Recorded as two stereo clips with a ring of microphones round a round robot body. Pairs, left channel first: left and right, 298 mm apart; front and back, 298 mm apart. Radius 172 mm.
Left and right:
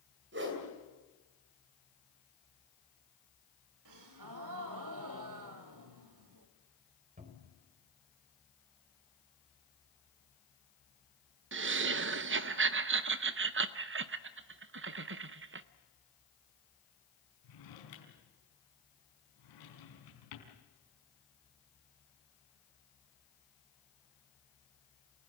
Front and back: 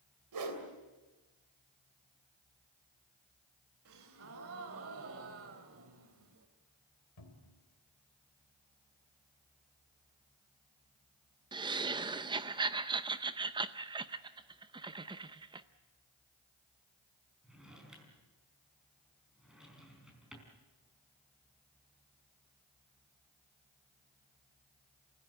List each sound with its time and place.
0.3 s a whoosh: 145° right, 3 m
3.9 s a gasp: 130° right, 1.5 m
7.2 s a cupboard door: 25° right, 3.5 m
11.5 s laughter: 110° right, 0.6 m
17.4 s a drawer: 90° left, 4.5 m